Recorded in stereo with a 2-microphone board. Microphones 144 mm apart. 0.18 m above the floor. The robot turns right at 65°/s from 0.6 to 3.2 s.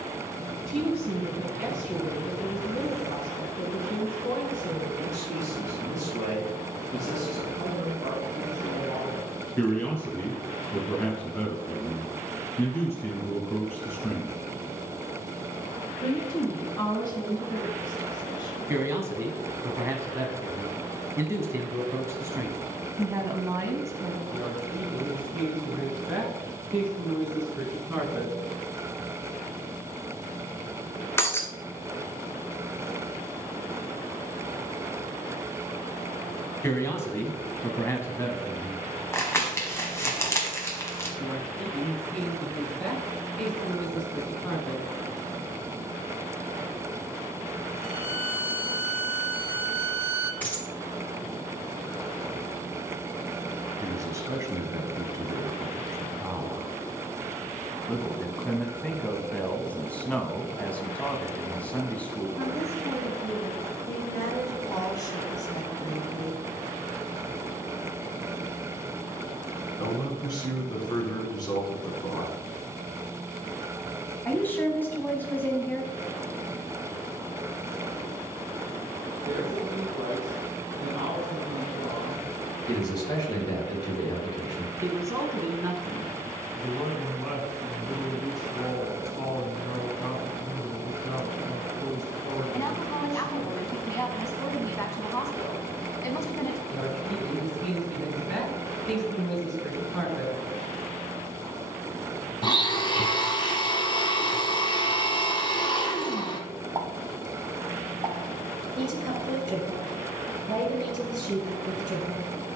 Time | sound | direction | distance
0.7 | a woman speaking | 95° right | 1.5 m
5.0 | a man speaking | 25° right (ahead or behind) | 3 m
9.6 | a man speaking | 15° left (ahead or behind) | 1.2 m
16.0 | a woman speaking | 30° left (ahead or behind) | 2 m
18.7 | a man speaking | 20° right (ahead or behind) | 1.1 m
23.0 | a woman speaking | 20° right (ahead or behind) | 1.0 m
24.3 | a man speaking | 15° right (ahead or behind) | 1.8 m
31.2 | breaking glass | 15° left (ahead or behind) | 0.9 m
36.6 | a man speaking | 20° left (ahead or behind) | 1.1 m
39.1 | crumpling | 20° left (ahead or behind) | 1.4 m
41.2 | a man speaking | 5° left (ahead or behind) | 1.8 m
47.8 | a violin | 45° right (ahead or behind) | 1.0 m
50.4 | a dropped coin | 10° left (ahead or behind) | 3.5 m
53.8 | a man speaking | 20° right (ahead or behind) | 1.1 m
57.9 | a man speaking | 10° left (ahead or behind) | 1.1 m
62.4 | a woman speaking | 20° left (ahead or behind) | 3 m
64.6 | a woman speaking | 25° left (ahead or behind) | 1.3 m
69.8 | a man speaking | 30° left (ahead or behind) | 2.0 m
74.2 | a woman speaking | 15° left (ahead or behind) | 1.1 m
79.2 | a man speaking | 30° right (ahead or behind) | 2.5 m
82.7 | a man speaking | 25° left (ahead or behind) | 3 m
84.8 | a woman speaking | 20° right (ahead or behind) | 1.4 m
86.5 | a man speaking | centre (ahead or behind) | 1.3 m
92.5 | a woman speaking | 20° left (ahead or behind) | 1.2 m
96.7 | a man speaking | 5° left (ahead or behind) | 2.5 m
102.4 | a blender | 30° left (ahead or behind) | 0.7 m
106.8 | a pop | 30° right (ahead or behind) | 0.8 m
108.8 | a woman speaking | 30° right (ahead or behind) | 2.5 m